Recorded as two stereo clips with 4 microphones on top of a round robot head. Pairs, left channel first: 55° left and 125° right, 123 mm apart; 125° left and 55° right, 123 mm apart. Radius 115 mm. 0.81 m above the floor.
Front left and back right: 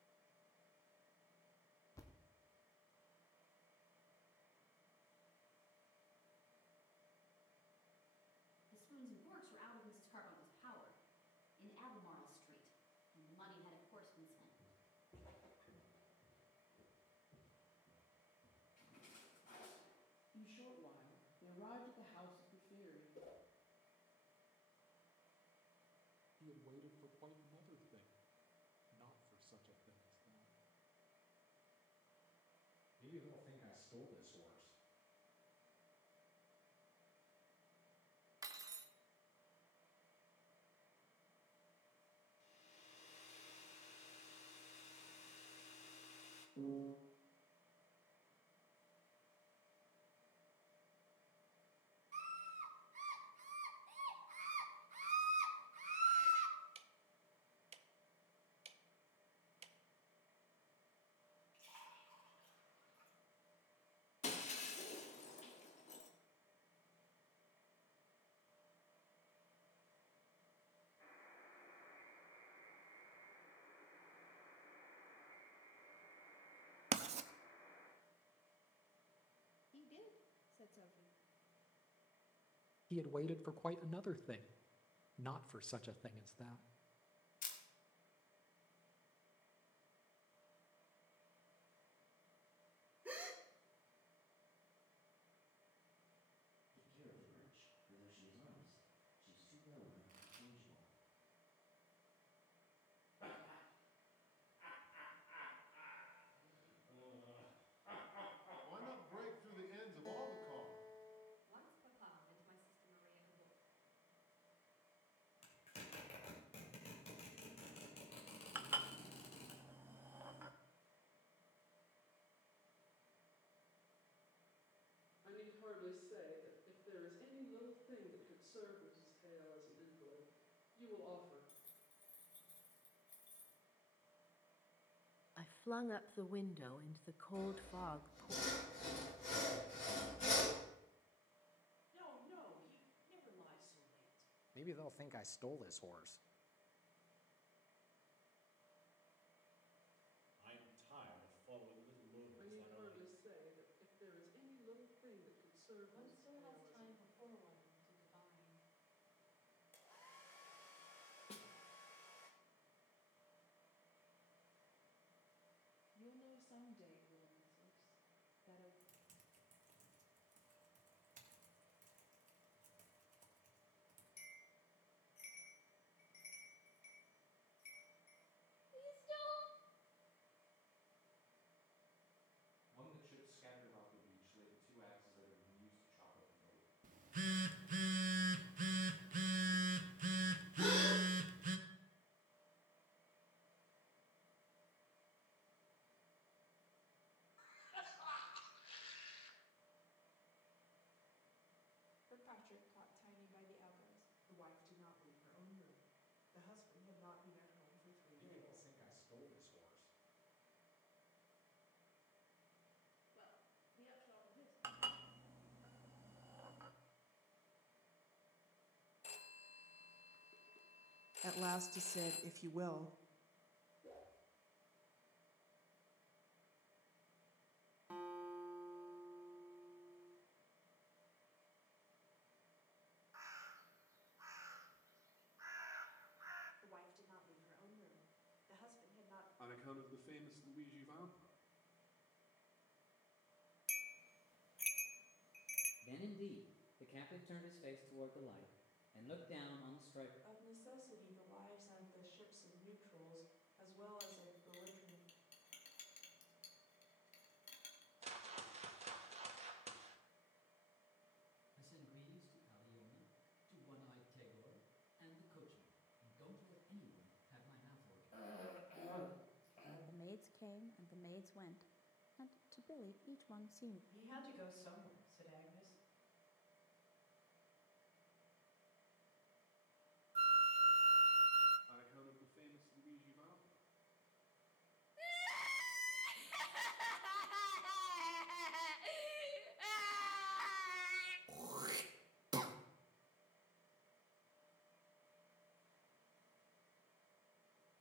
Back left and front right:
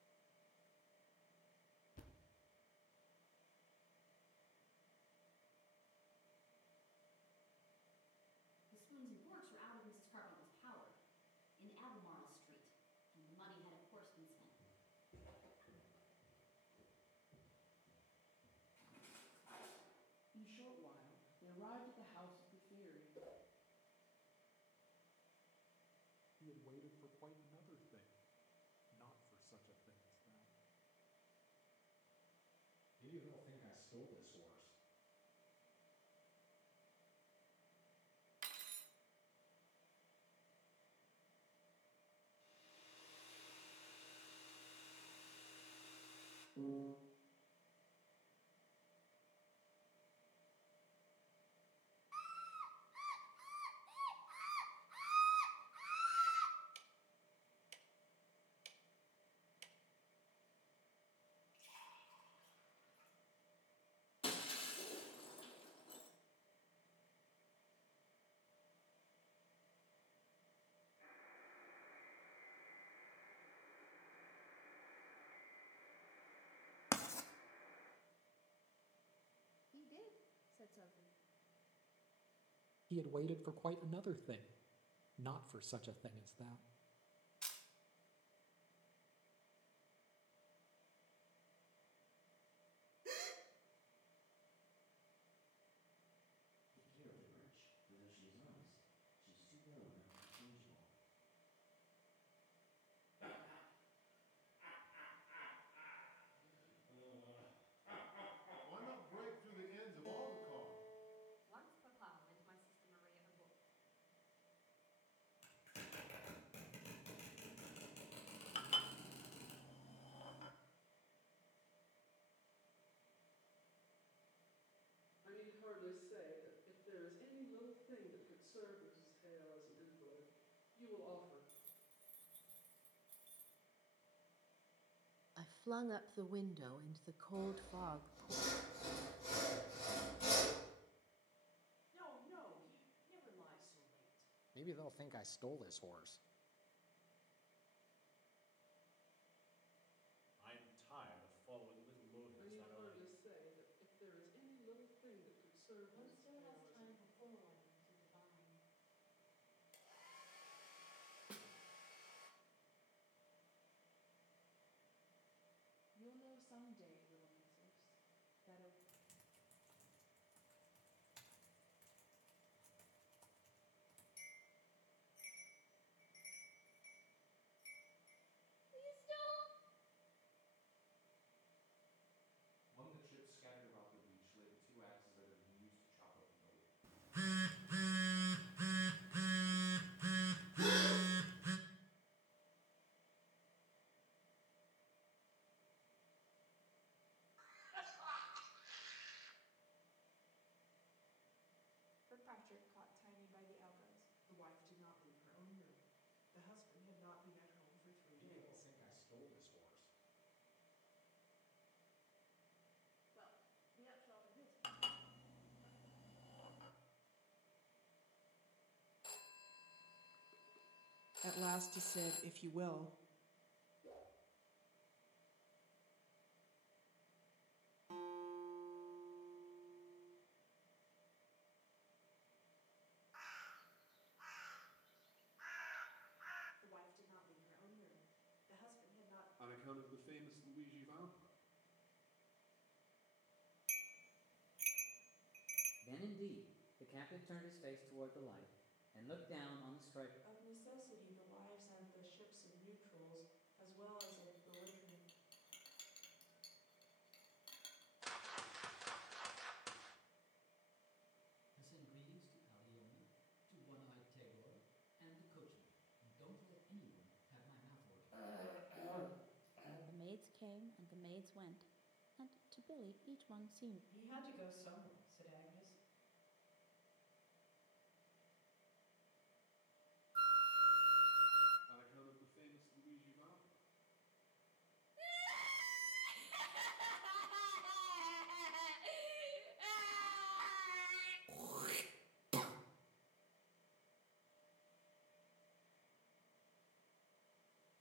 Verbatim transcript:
The Spoons and Forks were out of Missus Carbuncle's power in Albemarle Street, and the money had of course been spent. In a short while, they arrived at the house of the fairy. He had waited for quite another thing, not for such a thing as that. Maybe they'll think I stole this horse. He did, said Sophie. He had waited for quite another thing, not for such a thing as that. Take care of the birch, for though she is honest, she's too well and unchangeable. I need hardly say that if there is any little thing that could serve Missus Hale as an invalid, you will offer. I flung up the window into the cold fog poured. No, no, he never lies so late. Maybe they'll think I stole this horse. I'm tired of following little movements. I need hardly say that if there is any little thing that could serve us. Most still has time before one to divine. You'll know someday, little mistress, that a Among the chips scattered about the beach lay the two axes that had been used to chop up the boat. Kirkpatrick caught Tiny by the elbows. The wife did not leave her own room. The husband had not been at home for three days. People think I stole this horse. The upshot of this. At last he said, if you will. The wife did not leave her own room. The husband had not... On account of the famous Luigi Vampa. Then indeed, the captain turned his face toward the light and looked down on the striker. Of necessity, the lives on the ships of neutrals, as well as of belligerent. I send greetings to Aliona, to One-Eyed Tegor, and the coachman. And don't let anyone have my mouth organ. The maids came and the maids went. And to Billy, each one seemed... He had to go somewhere, said Agnes. On account of the famous Luigi Vampa.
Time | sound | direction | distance
2.0 | a thud | 120° left | 0.9 m
8.7 | a woman speaking | 105° left | 7.5 m
14.6 | footsteps | 145° left | 1.9 m
18.8 | a splash | 55° left | 4 m
20.3 | a woman speaking | 90° left | 2 m
23.1 | a whoosh | 70° left | 4 m
26.4 | a man speaking | 165° right | 1.4 m
33.0 | a man speaking | 130° left | 3.5 m
38.4 | cutlery clinking | 65° right | 0.8 m
42.4 | a hair dryer | 85° left | 1.0 m
46.6 | a piano | 80° left | 3.5 m
52.1 | a scream | 140° right | 2.0 m
56.8 | ticking | 85° right | 0.6 m
61.5 | a splash | 135° left | 5 m
64.2 | breaking glass | 80° left | 1.3 m
71.0 | a buzzer | 120° left | 4 m
76.9 | writing | 165° right | 0.5 m
79.7 | a woman speaking | 65° left | 1.4 m
82.9 | a man speaking | 30° right | 0.8 m
87.4 | a camera shutter | 45° left | 1.0 m
93.0 | a gasp | 50° right | 0.8 m
96.7 | a man speaking | 125° left | 6.5 m
100.1 | a pop | 125° right | 2 m
103.2 | laughter | 120° left | 3.5 m
108.6 | a man speaking | 140° left | 5 m
110.0 | a guitar | 110° left | 1.0 m
111.5 | a woman speaking | 135° right | 3 m
115.4 | a zipper | 90° left | 2.5 m
118.5 | dishes clattering | 160° left | 0.9 m
125.2 | a woman speaking | 120° left | 3 m
131.5 | keys jangling | straight ahead | 2.5 m
135.4 | a woman speaking | 15° right | 0.6 m
137.3 | sawing | 90° left | 6 m
141.9 | a woman speaking | 65° left | 4 m
144.6 | a man speaking | 100° left | 0.5 m
150.4 | a man speaking | 145° right | 3 m
152.4 | a woman speaking | 165° left | 3.5 m
155.9 | a woman speaking | 135° left | 6.5 m
159.7 | a hair dryer | 130° left | 1.3 m
161.3 | a snare drum | 25° left | 1.7 m
165.9 | a woman speaking | 65° left | 1.6 m
168.8 | typing on a keyboard | 135° right | 1.8 m
174.2 | a bell | 85° left | 0.6 m
178.7 | crying | 95° left | 0.7 m
182.7 | a man speaking | 135° left | 5 m
186.8 | a phone buzzing | 125° right | 0.9 m
190.6 | a gasp | 105° left | 6 m
197.4 | a cough | 10° left | 2.5 m
202.1 | a woman speaking | 15° left | 2.5 m
204.3 | a woman speaking | 115° left | 4 m
208.2 | a man speaking | 120° left | 6 m
213.2 | a woman speaking | 55° left | 2 m
214.6 | dishes clattering | 165° left | 0.9 m
219.0 | a phone ringing | 80° left | 0.8 m
221.2 | a woman speaking | 70° right | 0.7 m
223.8 | a whoosh | 130° left | 5 m
227.9 | a guitar | 50° right | 1.2 m
233.1 | a bird | 140° right | 1.0 m
236.6 | a woman speaking | 150° left | 3 m
239.4 | a man speaking | 15° right | 1.5 m
243.7 | a bell | 35° right | 0.9 m
245.8 | a man speaking | 65° left | 1.3 m
250.2 | a woman speaking | 120° left | 5.5 m
254.0 | a clink | 75° left | 1.4 m
258.0 | a whoosh | 140° right | 1.4 m
261.6 | a man speaking | 115° left | 5.5 m
268.1 | a cough | 85° left | 4.5 m
269.9 | a woman speaking | 10° right | 0.7 m
273.9 | a woman speaking | 105° left | 6 m
280.1 | a flute | 100° right | 0.7 m
281.7 | a man speaking | 155° left | 1.9 m
285.0 | crying | 35° right | 1.3 m
291.3 | throat clearing | 80° right | 1.1 m